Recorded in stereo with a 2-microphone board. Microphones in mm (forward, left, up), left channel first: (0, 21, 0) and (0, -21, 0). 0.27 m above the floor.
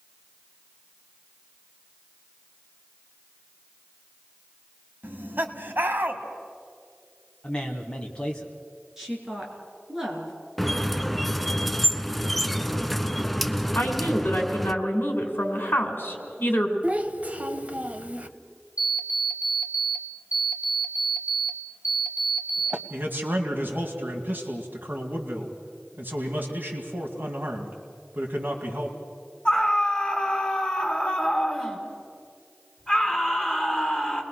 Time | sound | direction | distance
5.0 | laughter | 55° right (ahead or behind) | 2.0 m
7.4 | a man speaking | 25° left (ahead or behind) | 2.5 m
9.0 | a woman speaking | 10° right (ahead or behind) | 4 m
10.6 | a squeak | centre (ahead or behind) | 0.5 m
13.7 | a woman speaking | 55° left (ahead or behind) | 3 m
16.8 | a child speaking | 35° right (ahead or behind) | 1.1 m
18.8 | an alarm clock | 25° right (ahead or behind) | 0.8 m
22.9 | a man speaking | 45° right (ahead or behind) | 2 m
29.4 | a scream | 20° left (ahead or behind) | 1.9 m